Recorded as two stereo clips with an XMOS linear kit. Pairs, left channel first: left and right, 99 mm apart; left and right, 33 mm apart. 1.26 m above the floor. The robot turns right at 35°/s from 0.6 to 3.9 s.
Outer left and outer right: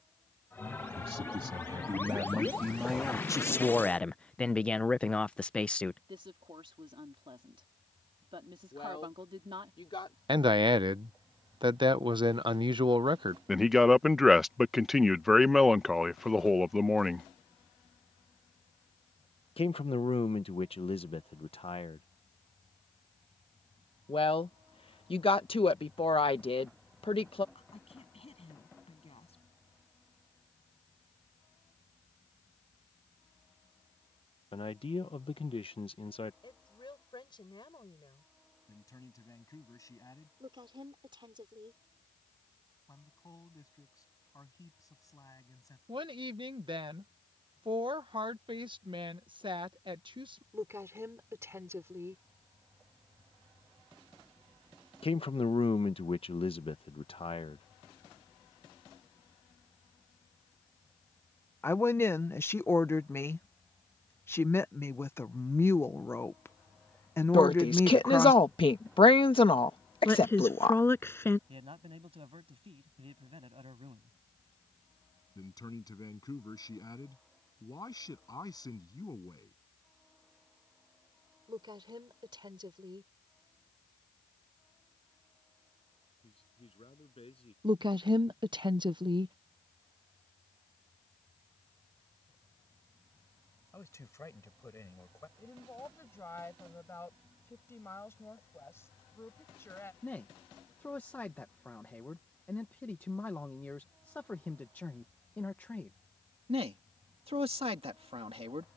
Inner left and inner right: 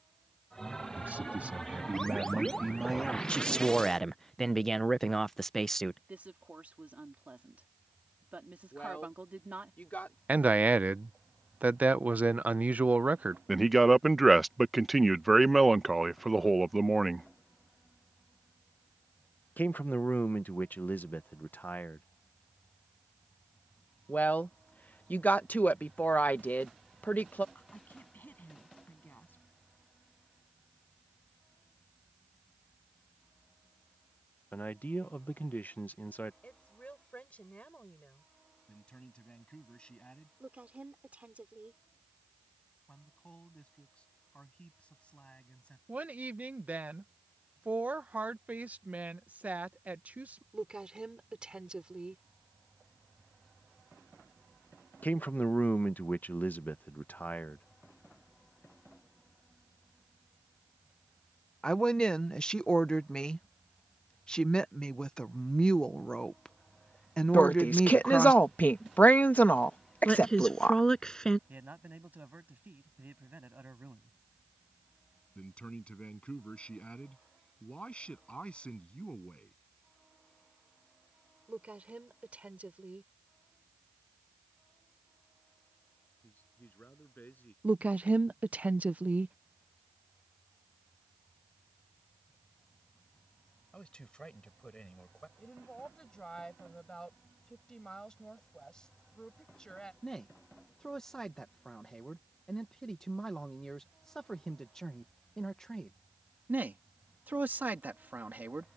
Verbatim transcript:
I'm sick this unhappy man might be my ass. She swore at him, then began ripping off the spacesuit. This, of course, was unpleasant. But Missus Well, Carbuncle did not... You got... And I added that that was an unusual record. Then he got up and dressed, but continued very melancholy for the whole of the morning. Came from the room into which Elizabeth had retired. Well, you got to it before I did. Pretty close. An idea of the conditions inside. It's real French enamel, you know. Then turning to Vancouver, she added, "Look at him attentively. On the coal districts are heaps of slag and sand." One evening, then, four hard-faced men sat at two... Look at him attentively. Came from the room into which Elizabeth had retired. I went in as she ordered me. She met me with a mule rope and ordered Dorothy's me to kitten cross... is all pink, brains and all, except blue. His frolic fan... He had not been able to avert defeat, but he had prevented utter ruin. Then turning to Vancouver, she added, "Why should I send you away?" Look at him attentively. He's, he's rather busy. Look at him attentively. I was too frightened to put any more questions. It involved a drive of about fifty miles northwest through a picturesque... Nay, throw aside that frown, Hayward, and in pity to my longing years, suffer him to journey in our trade. Nay, throw aside that frown, Hayward,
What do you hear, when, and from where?
0.9 s a man speaking: 75° right; by 3.2 s 5° left
3.3 s a man speaking: 35° left (ahead or behind); by 6.0 s 10° left (ahead or behind)
6.1 s a woman speaking: 55° right (ahead or behind)
8.7 s a woman speaking: 60° left (ahead or behind)
10.3 s a man speaking: 55° right (ahead or behind)
13.5 s a man speaking: centre (ahead or behind)
19.6 s a man speaking: 70° left (ahead or behind)
24.1 s a woman speaking: 65° left (ahead or behind)
27.6 s a woman speaking: 80° left
34.5 s a man speaking: 65° left (ahead or behind)
36.4 s a woman speaking: 50° left (ahead or behind)
38.7 s a man speaking: 35° left (ahead or behind)
40.4 s a woman speaking: 50° right (ahead or behind)
42.9 s a man speaking: 35° left (ahead or behind)
45.9 s a woman speaking: 55° right (ahead or behind)
50.5 s a woman speaking: 25° right (ahead or behind)
55.0 s a man speaking: 65° left (ahead or behind)
61.6 s a woman speaking: 25° left (ahead or behind)
67.3 s a woman speaking: 60° left (ahead or behind)
70.0 s a woman speaking: 25° left (ahead or behind)
71.5 s a man speaking: 65° right (ahead or behind)
75.3 s a man speaking: 40° left (ahead or behind)
81.5 s a woman speaking: 50° right (ahead or behind)
86.2 s a man speaking: 70° left (ahead or behind)
87.6 s a woman speaking: 50° right (ahead or behind)
93.7 s a man speaking: 30° left (ahead or behind)
95.4 s a woman speaking: 25° left (ahead or behind)
100.0 s a man speaking: 20° left (ahead or behind)
106.5 s a man speaking: 75° right (ahead or behind)